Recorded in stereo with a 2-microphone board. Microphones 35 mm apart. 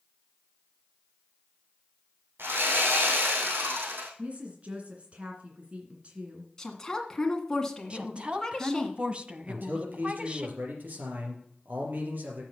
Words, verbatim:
Missus Joseph's taffy was eaten too. Shall tell Colonel Forster. It will tell Quite a Colonel shame. Forster. It Until will the be peace quite a treaty shame. was ready to sign, all meetings of the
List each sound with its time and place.
2.4 s sawing: 80° right, 3.5 m
4.2 s a woman speaking: 35° right (ahead or behind), 2 m
6.6 s a woman speaking: 15° left (ahead or behind), 2 m
7.9 s a woman speaking: 30° right (ahead or behind), 1.1 m
9.5 s a man speaking: 55° right (ahead or behind), 5 m